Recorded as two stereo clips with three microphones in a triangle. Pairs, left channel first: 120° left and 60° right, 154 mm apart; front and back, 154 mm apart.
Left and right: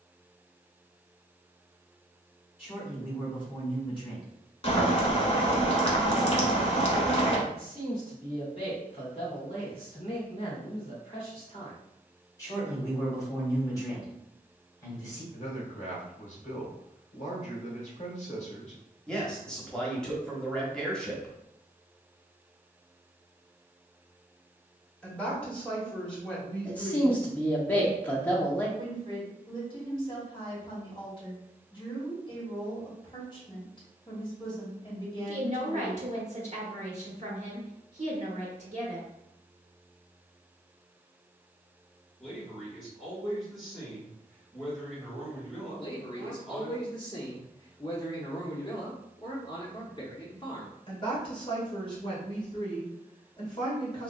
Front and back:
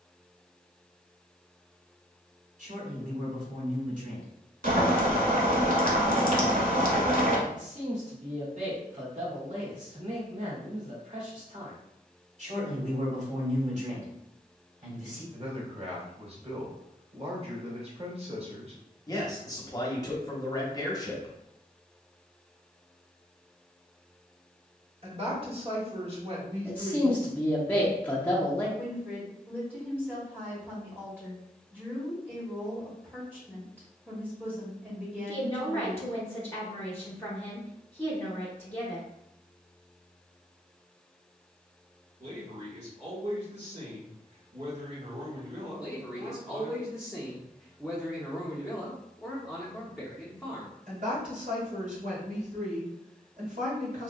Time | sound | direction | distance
2.6 | a man speaking | 165° left | 1.6 m
4.6 | boiling | 165° left | 0.9 m
7.5 | a man speaking | 160° left | 1.7 m
12.4 | a man speaking | straight behind | 1.8 m
15.3 | a man speaking | 140° left | 1.6 m
19.1 | a man speaking | 40° left | 1.1 m
25.0 | a woman speaking | 160° right | 1.5 m
26.6 | a man speaking | 60° left | 0.6 m
28.8 | a woman speaking | 120° left | 1.4 m
35.3 | a woman speaking | 70° right | 0.9 m
42.2 | a man speaking | 160° right | 1.7 m
45.8 | a man speaking | 95° left | 0.7 m
50.9 | a woman speaking | 170° left | 1.9 m